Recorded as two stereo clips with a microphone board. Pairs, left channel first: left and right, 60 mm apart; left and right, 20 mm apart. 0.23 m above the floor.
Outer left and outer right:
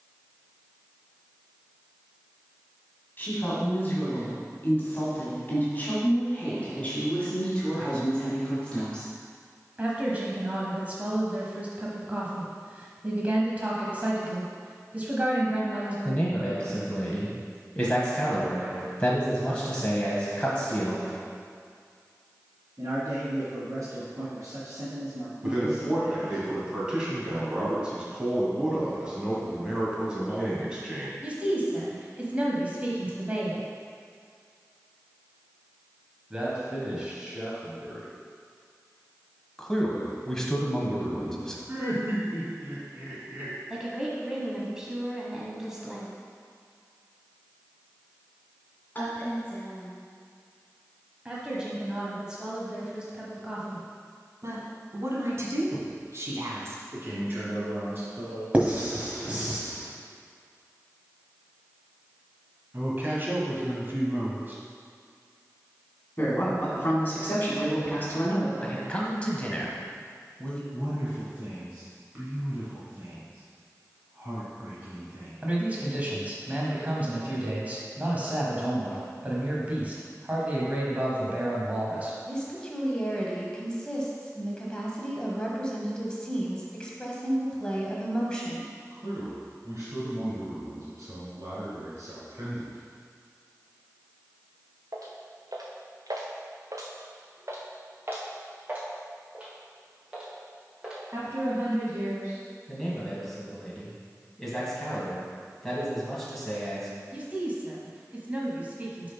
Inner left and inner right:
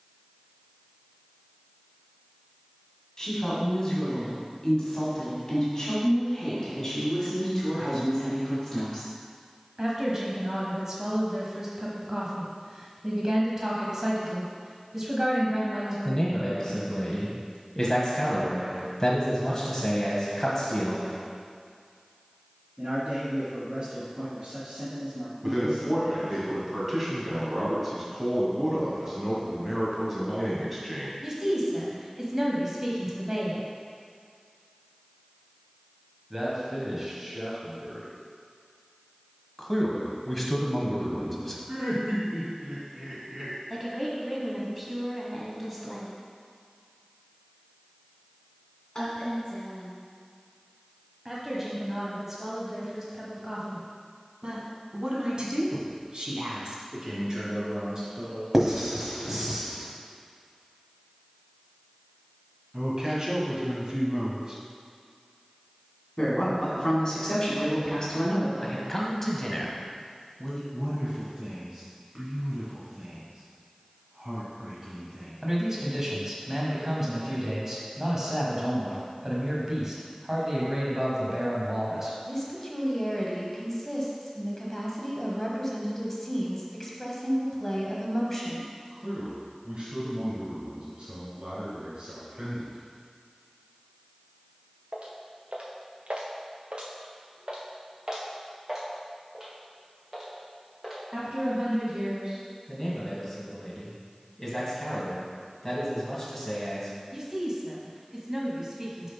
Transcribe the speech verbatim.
She felt miserable, insulted, and choking with hate as she listened to her husband's heavy footsteps. After Jake and Otto had swallowed their first cup of coffee, they began to talk excitedly, disregarding Grandmother's... "The name of it," said the lady, "is Excalibur. That is as much to say as cut steel." In our day, we have progressed to a point where such sentiments mark... Within a fortnight, Hayford had partitioned down Robertson's coal and wood office and opened the Mariposa Mining Exchange. "You see, sir, it's no use speaking to the bailiff." That finished Shaphambury. Clearly, we stood among the ruins. Like a great ribbon of pure and endless light. Up and down. After Jake and Otto had swallowed their first cup of coffee. "But what am I to do?" she asked. Again, he turned over on his pillow. "I will catch up with you in a few moments." "Very well. Uh, from this exception, we will pass to another. I have come to dinner." "With wonderful things, beautiful things, heartbreaking things." Under these conditions, man becomes in a few days, not a savage only, but a mere beast, hardly a grade above the bear and walrus. This peculiarity consists in the capacity of representative scenes expressing the play of emotion. Clearly, we stood among the ruins of some latter-day South Kensington. After a hundred years... "The name of it," said the lady, "is Excalibur. That is as much to say as..." "You see, sir, it's no use speaking to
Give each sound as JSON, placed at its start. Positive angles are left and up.
{"t": 3.2, "sound": "a woman speaking", "side_deg": 35, "distance_m": 2.0}
{"t": 9.8, "sound": "a woman speaking", "side_deg": -25, "distance_m": 1.1}
{"t": 16.1, "sound": "a man speaking", "side_deg": 20, "distance_m": 1.1}
{"t": 22.8, "sound": "a man speaking", "side_deg": -55, "distance_m": 2.0}
{"t": 25.4, "sound": "a man speaking", "side_deg": -15, "distance_m": 2.0}
{"t": 31.2, "sound": "a woman speaking", "side_deg": -25, "distance_m": 1.1}
{"t": 36.3, "sound": "a man speaking", "side_deg": -15, "distance_m": 1.4}
{"t": 39.6, "sound": "a man speaking", "side_deg": 10, "distance_m": 1.1}
{"t": 41.7, "sound": "laughter", "side_deg": -35, "distance_m": 2.5}
{"t": 43.7, "sound": "a woman speaking", "side_deg": -10, "distance_m": 1.6}
{"t": 49.0, "sound": "a woman speaking", "side_deg": 35, "distance_m": 2.0}
{"t": 51.2, "sound": "a woman speaking", "side_deg": -15, "distance_m": 1.3}
{"t": 54.4, "sound": "a woman speaking", "side_deg": -50, "distance_m": 1.5}
{"t": 56.9, "sound": "a man speaking", "side_deg": -40, "distance_m": 2.5}
{"t": 58.5, "sound": "writing", "side_deg": -20, "distance_m": 1.7}
{"t": 62.7, "sound": "a man speaking", "side_deg": -35, "distance_m": 1.3}
{"t": 66.2, "sound": "a man speaking", "side_deg": 30, "distance_m": 2.0}
{"t": 68.6, "sound": "a man speaking", "side_deg": 20, "distance_m": 1.1}
{"t": 70.7, "sound": "a man speaking", "side_deg": -25, "distance_m": 1.8}
{"t": 75.4, "sound": "a man speaking", "side_deg": -25, "distance_m": 1.2}
{"t": 82.3, "sound": "a woman speaking", "side_deg": 15, "distance_m": 1.2}
{"t": 88.9, "sound": "a man speaking", "side_deg": -60, "distance_m": 2.5}
{"t": 94.9, "sound": "footsteps", "side_deg": -65, "distance_m": 1.4}
{"t": 101.1, "sound": "a woman speaking", "side_deg": -45, "distance_m": 1.3}
{"t": 102.7, "sound": "a man speaking", "side_deg": 5, "distance_m": 1.8}
{"t": 107.1, "sound": "a woman speaking", "side_deg": -25, "distance_m": 1.2}